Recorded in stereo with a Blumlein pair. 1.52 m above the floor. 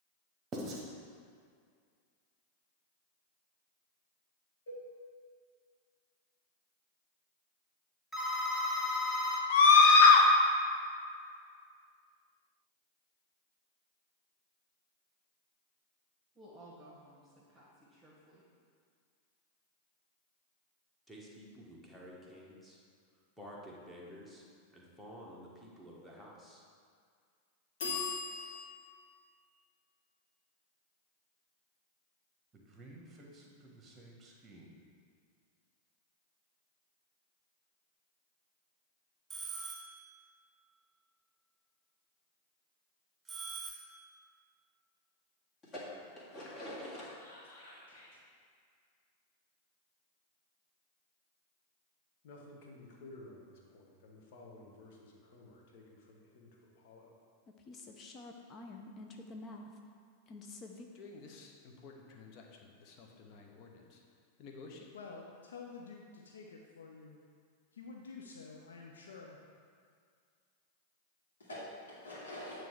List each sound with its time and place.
0.5 s writing: 25° right, 1.1 m
4.7 s a cowbell: 70° left, 1.9 m
8.1 s a phone ringing: 5° left, 1.1 m
9.5 s a scream: 55° left, 0.9 m
16.4 s a woman speaking: 10° right, 1.5 m
21.1 s a man speaking: straight ahead, 1.2 m
27.8 s a bell: 55° left, 1.9 m
32.5 s a man speaking: 20° right, 1.3 m
39.3 s a bell: 10° right, 1.3 m
45.6 s dishes clattering: 20° left, 2 m
47.2 s whispering: 50° left, 2 m
52.2 s a man speaking: 50° left, 1.2 m
57.5 s a woman speaking: 25° left, 0.6 m
61.0 s a man speaking: 40° left, 0.9 m
64.9 s a man speaking: 65° left, 0.6 m
71.4 s dishes clattering: 70° left, 2.0 m